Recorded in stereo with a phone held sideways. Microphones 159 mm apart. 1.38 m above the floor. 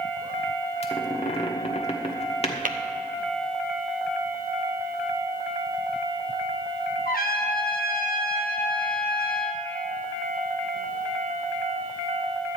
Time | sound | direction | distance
0.8 | a squeak | 40° left (ahead or behind) | 1.3 m
2.6 | tapping | 60° right (ahead or behind) | 0.7 m
7.0 | a trumpet | 70° left (ahead or behind) | 1.2 m